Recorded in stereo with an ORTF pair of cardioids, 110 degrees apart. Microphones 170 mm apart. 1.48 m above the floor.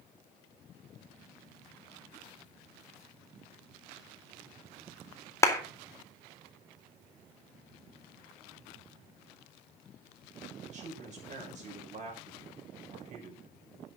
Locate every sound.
5.4 s a clap: 20° left, 2 m
10.6 s a man speaking: 45° right, 6.5 m